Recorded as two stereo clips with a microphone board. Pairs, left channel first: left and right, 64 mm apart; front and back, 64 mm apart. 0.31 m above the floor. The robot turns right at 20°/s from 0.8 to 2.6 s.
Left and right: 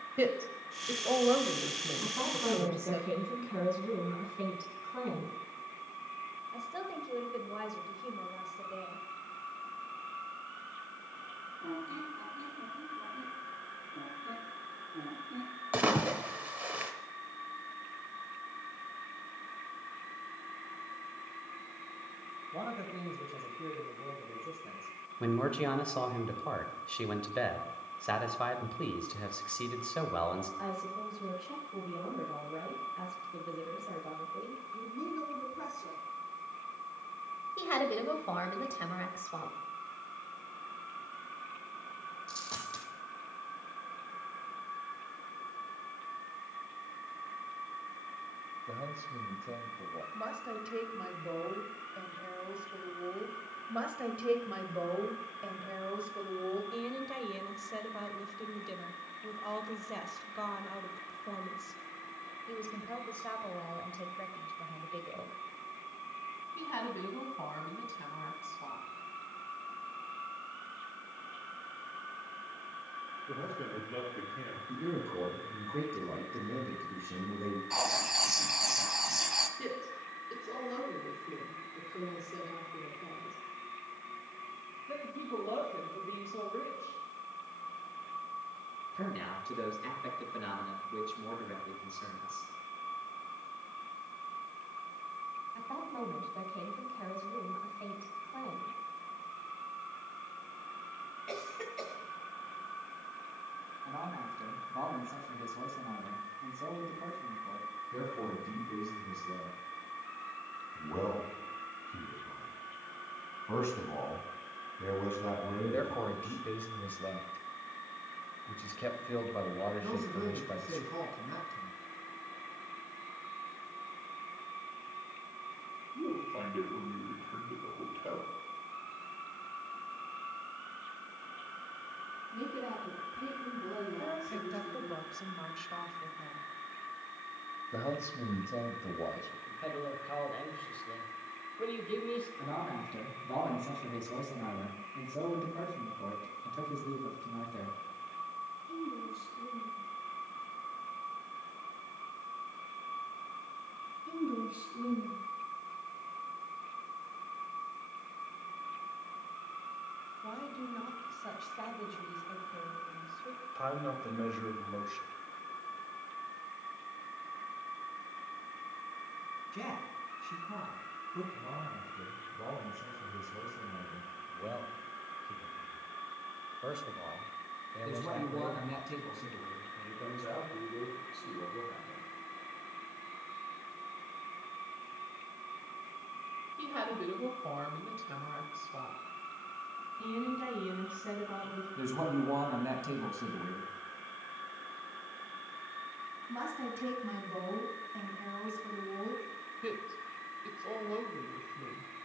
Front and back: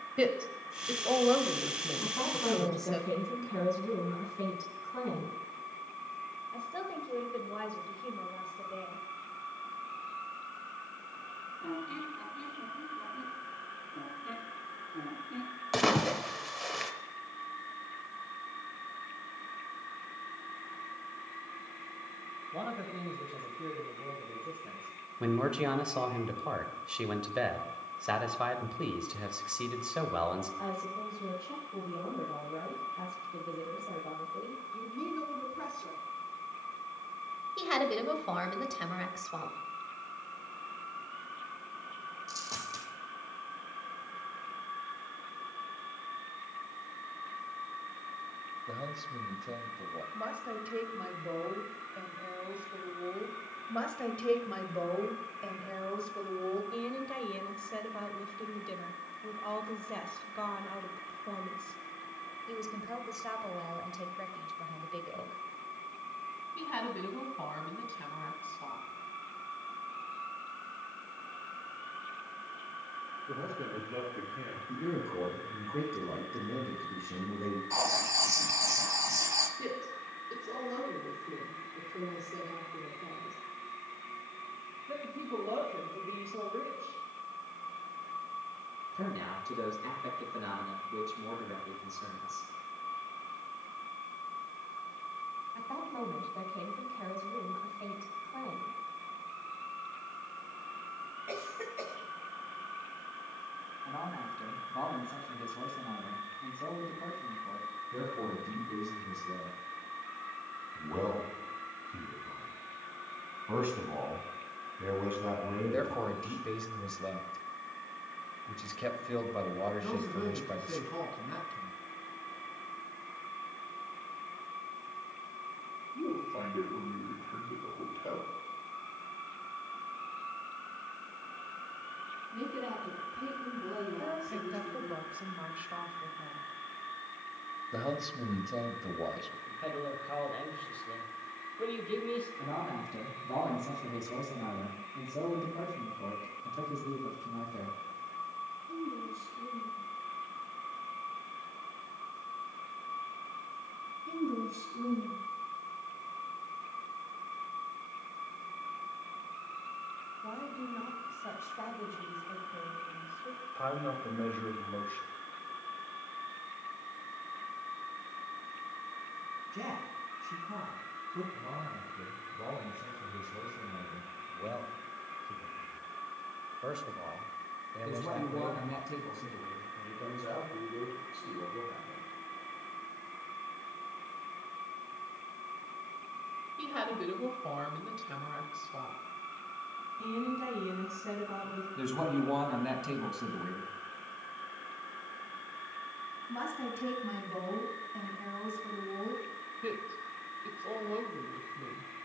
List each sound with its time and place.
0.2 s a woman speaking: 120° right, 1.1 m; by 3.0 s 80° right, 1.1 m
2.0 s a woman speaking: 35° right, 3.5 m; by 5.4 s 25° right, 3.5 m
6.5 s a woman speaking: 10° right, 1.1 m
11.6 s a squeak: 70° right, 2 m
15.7 s a splash: 90° right, 1.1 m
22.5 s a man speaking: 135° right, 1.5 m
25.2 s a man speaking: 125° left, 1.0 m
30.6 s a woman speaking: 5° right, 4.5 m
34.7 s a woman speaking: 75° left, 2.5 m
37.6 s a woman speaking: 80° left, 1.1 m
42.3 s a dropped coin: 165° left, 1.5 m
48.7 s a man speaking: 95° right, 1.1 m
50.1 s a woman speaking: 145° right, 1.2 m
53.7 s a woman speaking: 50° right, 1.3 m
56.7 s a woman speaking: 5° left, 0.9 m
62.5 s a woman speaking: 105° left, 1.1 m
66.5 s a woman speaking: 55° left, 2.5 m
73.3 s a man speaking: 150° left, 5 m
74.7 s a man speaking: 40° right, 4.5 m
77.7 s writing: 170° right, 0.8 m
79.6 s a woman speaking: 175° left, 5 m
84.9 s a woman speaking: 140° left, 4.5 m
88.9 s a man speaking: 165° left, 4.5 m
95.5 s a woman speaking: 40° left, 2.5 m
101.3 s a cough: 170° left, 1.6 m
103.8 s a man speaking: 60° right, 2 m
107.9 s a man speaking: 165° left, 3 m
110.8 s a man speaking: 130° left, 2.5 m
115.7 s a man speaking: 70° left, 1.2 m
119.8 s a man speaking: 65° right, 2.5 m
126.0 s a man speaking: 20° right, 5.5 m
132.3 s a woman speaking: 110° left, 3 m
134.0 s a woman speaking: 160° left, 0.9 m
137.7 s a man speaking: 95° left, 1.2 m
139.5 s a man speaking: 45° left, 1.6 m
142.4 s a man speaking: 10° left, 4.5 m
148.7 s a woman speaking: straight behind, 3.5 m
154.1 s a woman speaking: 155° right, 3.5 m
160.2 s a woman speaking: 5° left, 1.7 m
163.6 s a man speaking: 10° right, 1.4 m
169.5 s a man speaking: 170° left, 3.5 m
171.3 s a man speaking: 110° left, 3.5 m
174.3 s a man speaking: 135° right, 0.9 m
177.8 s a man speaking: 10° right, 3 m
179.8 s a man speaking: 10° left, 5.5 m
186.6 s a woman speaking: 110° right, 1.2 m
190.0 s a woman speaking: 150° right, 3 m
191.8 s a man speaking: 100° right, 1.5 m
196.3 s a woman speaking: 40° right, 3 m
199.6 s a woman speaking: 145° right, 1.0 m